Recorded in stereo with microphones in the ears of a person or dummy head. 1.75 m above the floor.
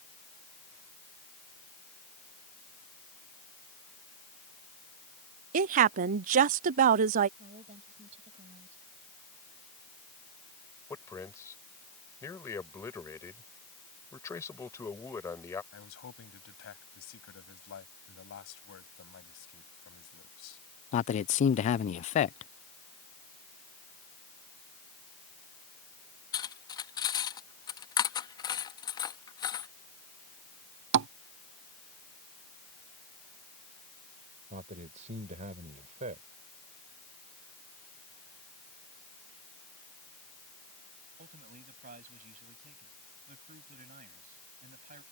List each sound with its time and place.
5.5 s a woman speaking: 40° right (ahead or behind)
7.4 s a woman speaking: 40° right (ahead or behind)
10.9 s a man speaking: 15° left (ahead or behind)
15.7 s a man speaking: 75° left (ahead or behind)
20.9 s a man speaking: 40° left (ahead or behind)
26.3 s cutlery clinking: 25° left (ahead or behind)
30.9 s tapping: 70° right (ahead or behind)
34.5 s a man speaking: 45° right (ahead or behind)
41.2 s a man speaking: 45° right (ahead or behind)